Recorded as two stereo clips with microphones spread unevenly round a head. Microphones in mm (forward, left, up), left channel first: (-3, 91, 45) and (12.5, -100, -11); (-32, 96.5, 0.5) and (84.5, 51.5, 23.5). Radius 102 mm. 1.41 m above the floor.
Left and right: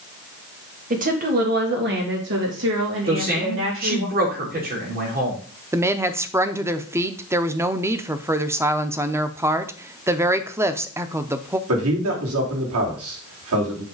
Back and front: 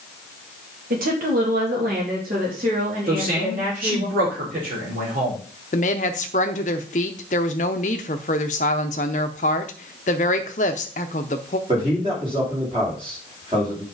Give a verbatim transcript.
It tipped a little as it landed so that Cyril and Andrea naturally... She broke her pitcher and went home. The men had sprung to their feet. There was no need for further silence on their part. The very cliffs echoed the... But he that was up in the palace felt it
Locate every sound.
0.9 s a woman speaking: 40° right, 2 m; by 4.1 s 80° right, 4 m
3.1 s a man speaking: 40° right, 3.5 m
5.7 s a woman speaking: 160° right, 0.6 m
11.7 s a man speaking: 90° right, 3 m